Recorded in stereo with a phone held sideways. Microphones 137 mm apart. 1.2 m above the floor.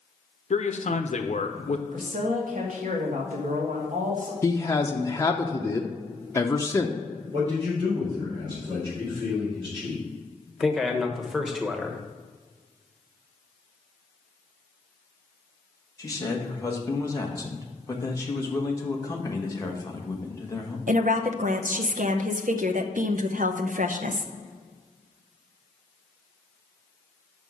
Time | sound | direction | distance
0.5 | a man speaking | 55° left (ahead or behind) | 0.8 m
1.9 | a woman speaking | 70° right (ahead or behind) | 1.9 m
4.4 | a man speaking | 20° left (ahead or behind) | 0.6 m
7.3 | a man speaking | 30° right (ahead or behind) | 3.5 m
10.6 | a man speaking | 5° right (ahead or behind) | 1.0 m
16.0 | a man speaking | 25° left (ahead or behind) | 1.3 m
20.9 | a woman speaking | 70° right (ahead or behind) | 0.7 m